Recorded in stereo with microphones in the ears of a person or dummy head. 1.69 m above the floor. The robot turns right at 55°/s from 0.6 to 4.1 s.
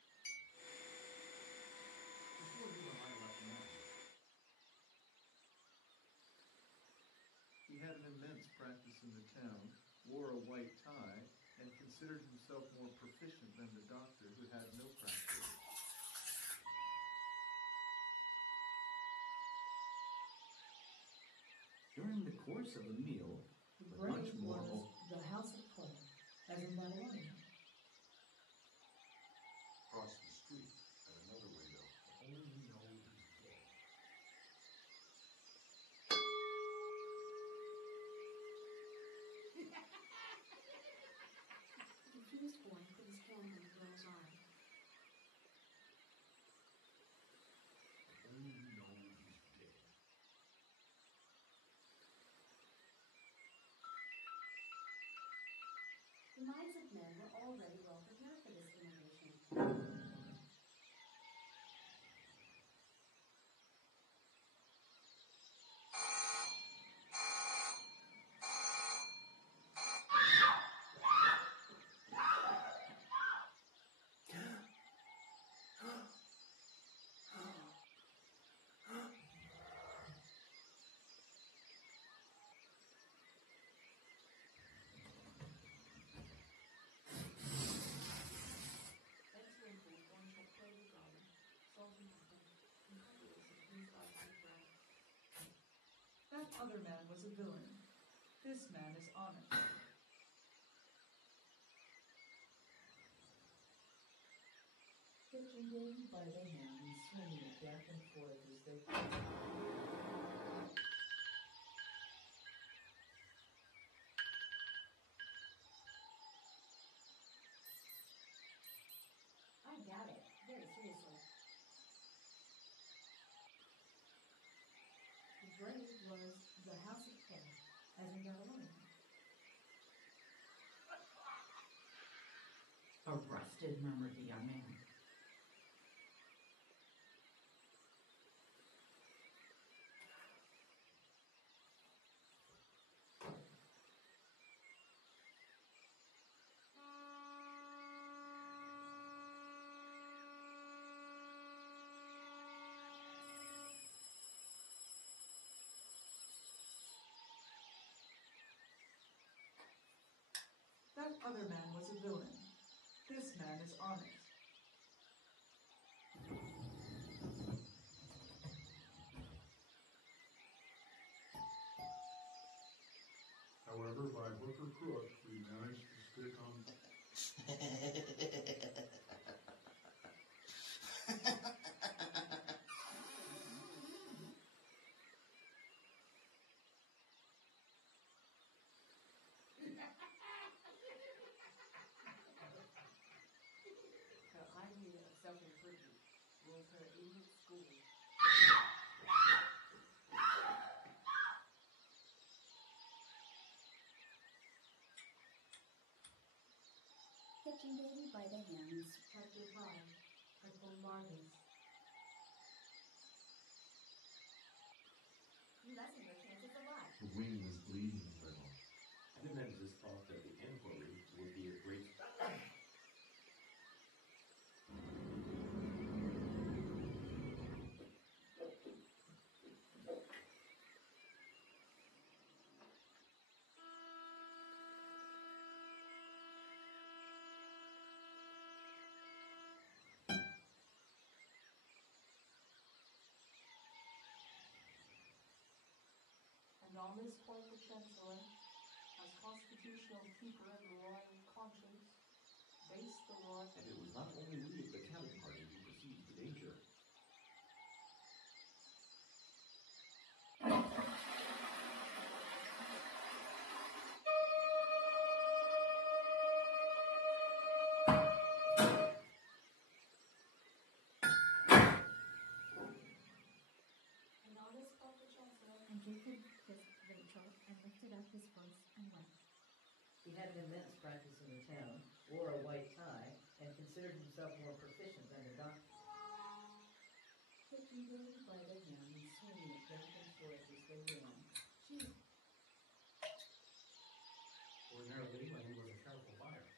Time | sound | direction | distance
0.2 | a clink | 65° left (ahead or behind) | 1.4 m
2.4 | a man speaking | 60° left | 1.3 m
7.7 | a man speaking | 90° left | 0.6 m
14.6 | chewing | 15° right (ahead or behind) | 1.9 m
16.6 | a trumpet | 30° right (ahead or behind) | 1.8 m
22.0 | a man speaking | 5° right (ahead or behind) | 0.6 m
23.8 | a woman speaking | 30° right (ahead or behind) | 1.1 m
29.9 | a man speaking | 85° right | 1.0 m
32.0 | a man speaking | 35° right (ahead or behind) | 0.9 m
36.1 | a bell | 60° right (ahead or behind) | 0.8 m
39.5 | laughter | 35° right (ahead or behind) | 0.7 m
42.1 | a woman speaking | 55° right (ahead or behind) | 0.7 m
48.1 | a man speaking | 60° right (ahead or behind) | 0.7 m
53.8 | a ringtone | 10° left (ahead or behind) | 2 m
56.4 | a woman speaking | 60° right (ahead or behind) | 1.3 m
59.5 | a piano | 10° right (ahead or behind) | 0.7 m
65.9 | a doorbell | 5° right (ahead or behind) | 0.5 m
70.1 | a scream | 35° right (ahead or behind) | 0.6 m
74.3 | a gasp | 35° left (ahead or behind) | 1.1 m
79.2 | a cat meowing | 45° right (ahead or behind) | 1.9 m
84.6 | a cupboard door | 5° right (ahead or behind) | 0.9 m
87.1 | tearing paper | 45° right (ahead or behind) | 0.8 m
89.3 | a woman speaking | centre (ahead or behind) | 2 m
94.0 | tearing paper | 50° right (ahead or behind) | 1.6 m
96.3 | a woman speaking | 40° right (ahead or behind) | 0.8 m
99.5 | hammering | 25° left (ahead or behind) | 1.5 m
105.3 | a woman speaking | 45° right (ahead or behind) | 1.9 m
108.9 | a sliding door | 5° left (ahead or behind) | 2 m
110.8 | an alarm | 65° right (ahead or behind) | 0.6 m
117.7 | an alarm | 65° right (ahead or behind) | 1.3 m
119.6 | a woman speaking | 45° right (ahead or behind) | 1.3 m
125.4 | a woman speaking | 60° right (ahead or behind) | 0.9 m
130.5 | a cough | 5° right (ahead or behind) | 1.4 m
133.1 | a woman speaking | 55° right (ahead or behind) | 1.0 m
140.0 | a zipper | 10° left (ahead or behind) | 2 m
146.8 | a violin | 15° left (ahead or behind) | 0.5 m
153.2 | a bell | 15° left (ahead or behind) | 2 m
159.6 | a crack | 60° right (ahead or behind) | 1.0 m
161.0 | a woman speaking | 5° left (ahead or behind) | 1.3 m
166.1 | boiling | 5° left (ahead or behind) | 1.7 m
167.6 | a cupboard door | centre (ahead or behind) | 1.6 m
171.3 | a doorbell | 25° right (ahead or behind) | 1.4 m
173.7 | a man speaking | 20° right (ahead or behind) | 1.1 m
176.7 | laughter | 25° left (ahead or behind) | 0.7 m
182.7 | a cupboard door | 20° right (ahead or behind) | 1.2 m
189.6 | laughter | 40° right (ahead or behind) | 1.9 m
194.3 | a woman speaking | 25° left (ahead or behind) | 1.1 m
198.2 | a scream | 55° right (ahead or behind) | 0.9 m
205.0 | chewing | 20° left (ahead or behind) | 1.2 m
207.4 | a woman speaking | 60° right (ahead or behind) | 0.5 m
209.1 | a woman speaking | 50° right (ahead or behind) | 1.8 m
215.6 | a woman speaking | 50° right (ahead or behind) | 1.0 m
217.0 | a man speaking | 90° right | 1.5 m
219.2 | a man speaking | 10° left (ahead or behind) | 0.9 m
222.0 | a sneeze | 60° left (ahead or behind) | 0.7 m
224.7 | a sliding door | 15° right (ahead or behind) | 1.1 m
227.8 | a whoosh | 20° right (ahead or behind) | 1.3 m
230.1 | a clunk | 10° left (ahead or behind) | 0.5 m
233.6 | a violin | 40° left (ahead or behind) | 0.6 m
240.1 | a guitar | 15° left (ahead or behind) | 1.1 m
246.6 | a woman speaking | 35° right (ahead or behind) | 1.5 m
253.6 | a man speaking | 5° right (ahead or behind) | 1.2 m
260.4 | a toilet flushing | 55° right (ahead or behind) | 1.7 m
264.1 | a violin | 40° right (ahead or behind) | 1.4 m
267.9 | a door slam | 20° left (ahead or behind) | 0.5 m
271.0 | a chime | 15° right (ahead or behind) | 1.4 m
272.5 | a piano | 15° left (ahead or behind) | 1.1 m
274.2 | a woman speaking | 35° right (ahead or behind) | 2 m
275.7 | a woman speaking | 55° right (ahead or behind) | 0.5 m
280.1 | a man speaking | 15° left (ahead or behind) | 1.0 m
285.7 | a squeak | 10° left (ahead or behind) | 1.0 m
287.5 | a woman speaking | 60° right (ahead or behind) | 0.9 m
290.9 | chewing | 50° right (ahead or behind) | 1.7 m
293.0 | dripping | centre (ahead or behind) | 2.0 m
294.7 | a man speaking | 45° right (ahead or behind) | 1.6 m